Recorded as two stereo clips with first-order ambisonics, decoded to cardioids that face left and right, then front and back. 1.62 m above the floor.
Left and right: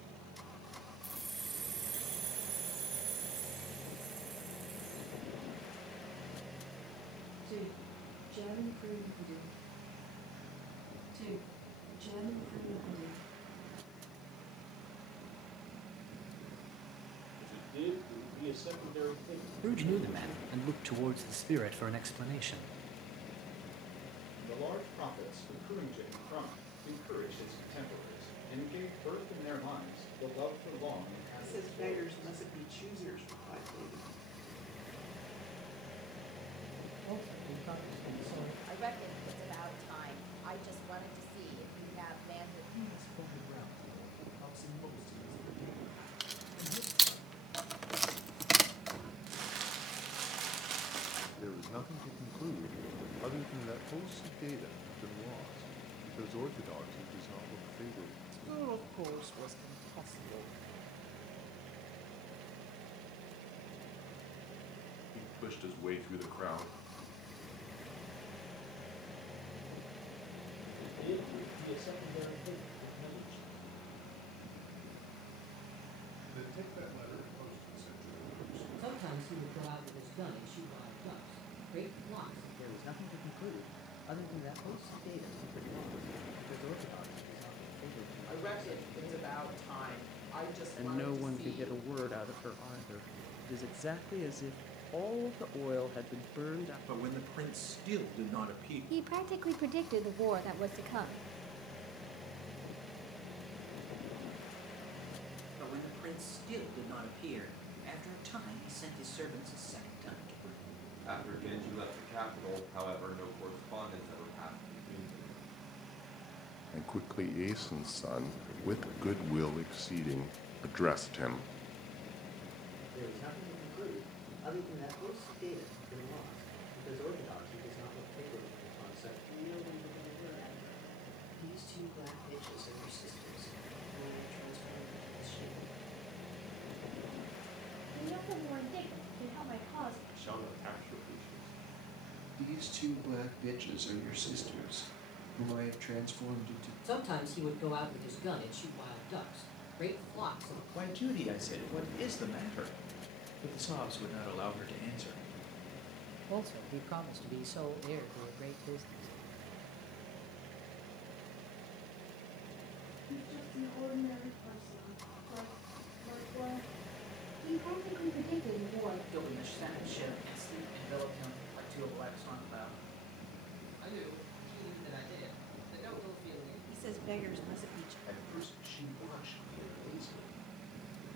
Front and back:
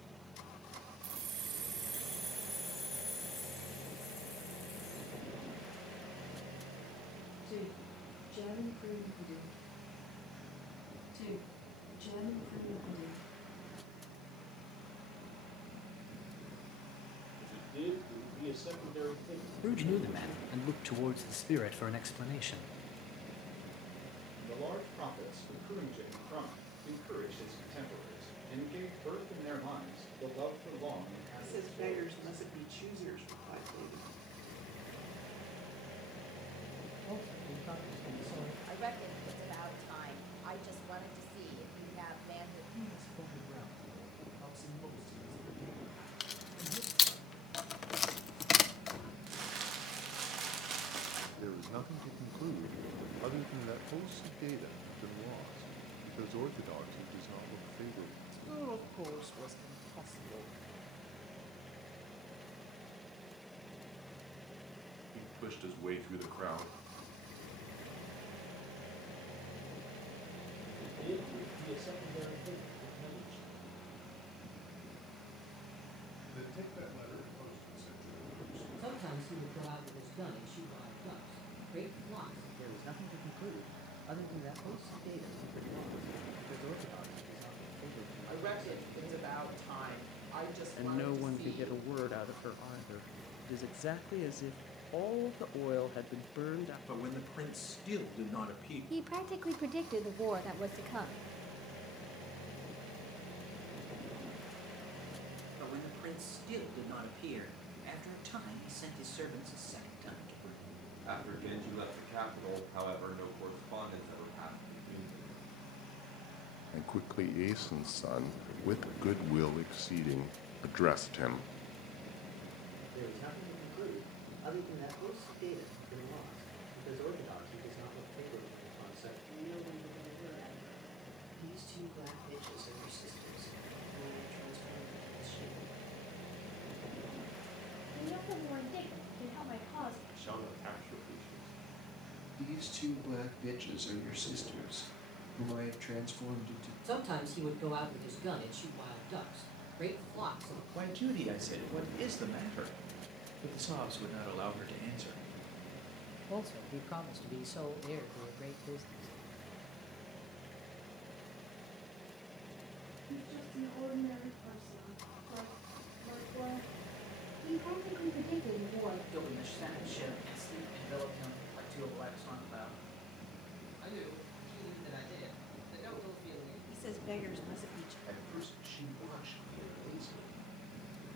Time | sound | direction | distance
1.0 | keys jangling | straight behind | 1.1 m
7.5 | a woman speaking | 60° right | 3.5 m
11.1 | a woman speaking | 25° right | 3.5 m
17.4 | a man speaking | 105° right | 5.5 m
19.6 | a man speaking | 45° right | 0.9 m
24.4 | a man speaking | 115° left | 6.5 m
31.4 | a woman speaking | straight behind | 5 m
37.0 | a man speaking | 105° right | 2.0 m
38.7 | a woman speaking | 140° right | 2 m
42.7 | a man speaking | 95° left | 2.0 m
46.2 | keys jangling | 25° right | 0.6 m
49.3 | crumpling | 130° right | 1.3 m
51.4 | a man speaking | 175° left | 1.0 m
58.3 | a woman speaking | 100° right | 1.3 m
65.1 | a man speaking | 140° left | 3 m
70.7 | a man speaking | 105° left | 7 m
76.3 | a man speaking | 95° right | 6.5 m
78.8 | a man speaking | 110° right | 1.8 m
82.6 | a man speaking | 130° left | 1.4 m
88.3 | a woman speaking | 165° left | 4.5 m
90.8 | a woman speaking | 15° left | 0.9 m
96.9 | a man speaking | 70° right | 2 m
98.9 | a woman speaking | 105° right | 0.9 m
105.6 | a man speaking | 150° right | 3.5 m
111.0 | a man speaking | 160° right | 3.5 m
116.7 | a man speaking | 10° left | 0.8 m
122.9 | a man speaking | 175° left | 5.5 m
129.3 | a woman speaking | 115° left | 4.5 m
131.4 | a man speaking | 145° left | 8.5 m
137.9 | a woman speaking | 55° right | 3.5 m
140.1 | a man speaking | 130° right | 3.5 m
142.4 | a man speaking | 95° right | 3.5 m
146.8 | a man speaking | 135° left | 5.5 m
150.8 | a man speaking | 140° left | 1.9 m
156.3 | a man speaking | 80° right | 1.5 m
163.1 | a woman speaking | 135° left | 4.5 m
167.4 | a woman speaking | 135° right | 3 m
169.1 | a man speaking | 100° right | 6 m
173.8 | a man speaking | 115° right | 6 m
176.7 | a woman speaking | 70° right | 2 m
178.1 | a man speaking | 115° left | 8 m